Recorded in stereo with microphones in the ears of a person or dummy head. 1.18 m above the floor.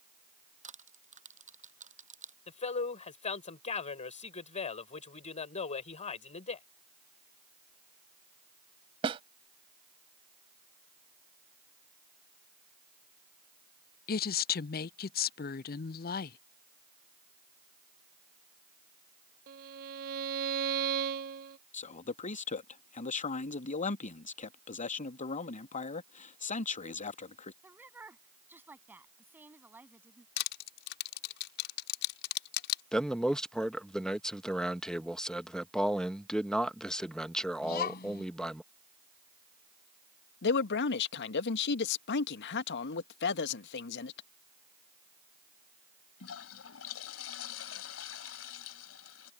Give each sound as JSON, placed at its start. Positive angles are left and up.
{"t": 0.6, "sound": "crushing", "side_deg": -45}
{"t": 2.5, "sound": "a man speaking", "side_deg": 30}
{"t": 9.0, "sound": "a snare drum", "side_deg": -25}
{"t": 14.1, "sound": "a woman speaking", "side_deg": 45}
{"t": 19.5, "sound": "a violin", "side_deg": -45}
{"t": 21.7, "sound": "a man speaking", "side_deg": 35}
{"t": 27.6, "sound": "a woman speaking", "side_deg": -15}
{"t": 30.4, "sound": "crushing", "side_deg": 70}
{"t": 32.9, "sound": "a man speaking", "side_deg": 10}
{"t": 37.6, "sound": "a child speaking", "side_deg": 60}
{"t": 40.4, "sound": "a man speaking", "side_deg": 70}
{"t": 46.2, "sound": "a toilet flushing", "side_deg": 85}